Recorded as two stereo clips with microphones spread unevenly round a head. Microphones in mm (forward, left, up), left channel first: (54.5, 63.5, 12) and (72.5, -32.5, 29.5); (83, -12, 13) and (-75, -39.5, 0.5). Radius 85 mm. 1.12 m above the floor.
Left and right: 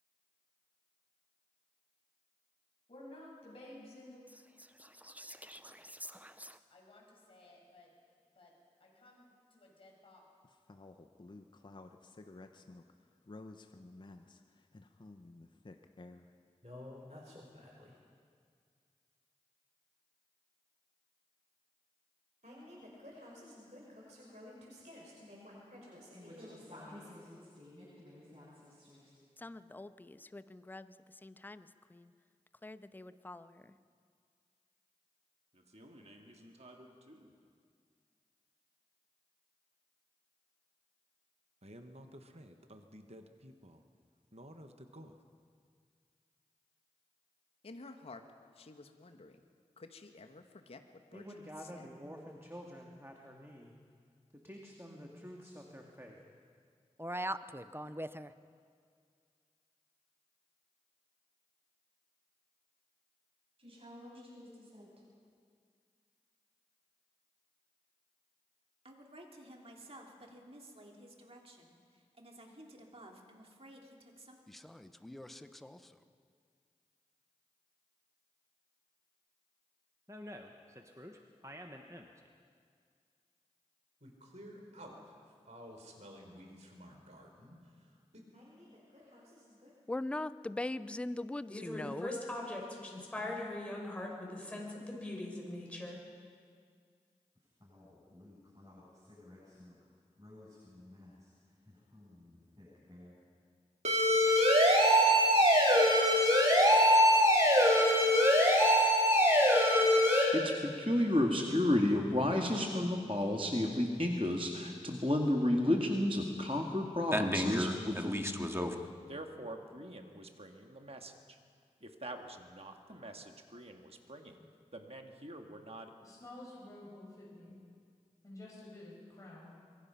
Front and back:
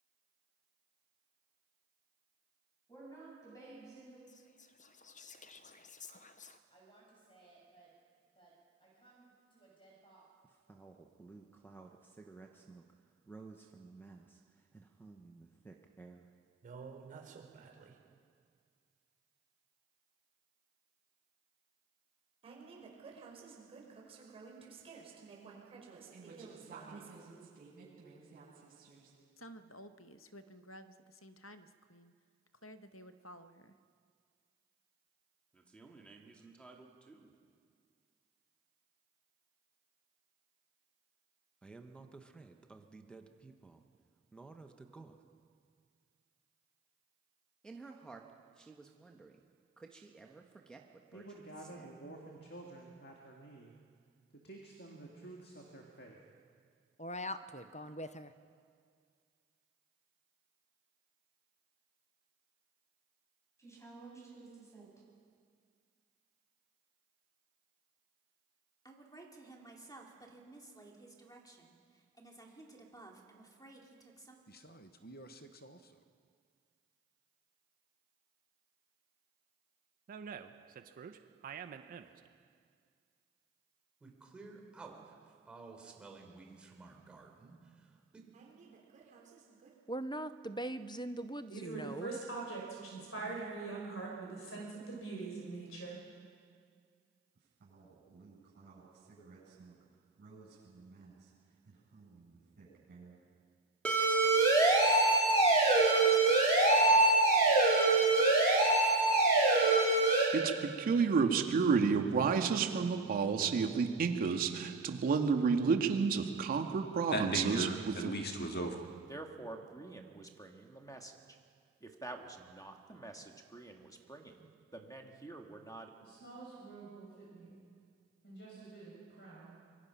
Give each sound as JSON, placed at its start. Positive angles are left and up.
{"t": 2.9, "sound": "a woman speaking", "azimuth_deg": 80, "distance_m": 9.5}
{"t": 4.3, "sound": "whispering", "azimuth_deg": 5, "distance_m": 0.7}
{"t": 6.7, "sound": "a woman speaking", "azimuth_deg": 75, "distance_m": 6.0}
{"t": 10.4, "sound": "a man speaking", "azimuth_deg": 90, "distance_m": 1.0}
{"t": 16.6, "sound": "a man speaking", "azimuth_deg": -130, "distance_m": 4.0}
{"t": 22.4, "sound": "a woman speaking", "azimuth_deg": -115, "distance_m": 5.5}
{"t": 26.1, "sound": "a woman speaking", "azimuth_deg": -135, "distance_m": 9.5}
{"t": 29.4, "sound": "a woman speaking", "azimuth_deg": 30, "distance_m": 0.9}
{"t": 35.5, "sound": "a man speaking", "azimuth_deg": -75, "distance_m": 2.0}
{"t": 41.6, "sound": "a man speaking", "azimuth_deg": -75, "distance_m": 1.4}
{"t": 47.6, "sound": "a man speaking", "azimuth_deg": 95, "distance_m": 1.3}
{"t": 51.1, "sound": "a man speaking", "azimuth_deg": -10, "distance_m": 2.0}
{"t": 57.0, "sound": "a woman speaking", "azimuth_deg": -10, "distance_m": 0.8}
{"t": 63.6, "sound": "a woman speaking", "azimuth_deg": -60, "distance_m": 9.5}
{"t": 68.8, "sound": "a woman speaking", "azimuth_deg": -60, "distance_m": 3.0}
{"t": 74.5, "sound": "a man speaking", "azimuth_deg": 20, "distance_m": 1.1}
{"t": 80.1, "sound": "a man speaking", "azimuth_deg": -150, "distance_m": 1.0}
{"t": 84.0, "sound": "a man speaking", "azimuth_deg": -85, "distance_m": 4.0}
{"t": 88.3, "sound": "a woman speaking", "azimuth_deg": -130, "distance_m": 4.0}
{"t": 89.9, "sound": "a woman speaking", "azimuth_deg": 55, "distance_m": 0.6}
{"t": 91.5, "sound": "a woman speaking", "azimuth_deg": 25, "distance_m": 6.0}
{"t": 97.3, "sound": "a man speaking", "azimuth_deg": -145, "distance_m": 9.0}
{"t": 103.8, "sound": "a siren", "azimuth_deg": -75, "distance_m": 3.5}
{"t": 110.3, "sound": "a man speaking", "azimuth_deg": -140, "distance_m": 2.0}
{"t": 117.1, "sound": "a man speaking", "azimuth_deg": -15, "distance_m": 1.9}
{"t": 119.1, "sound": "a man speaking", "azimuth_deg": -60, "distance_m": 2.0}
{"t": 126.0, "sound": "a woman speaking", "azimuth_deg": 45, "distance_m": 6.5}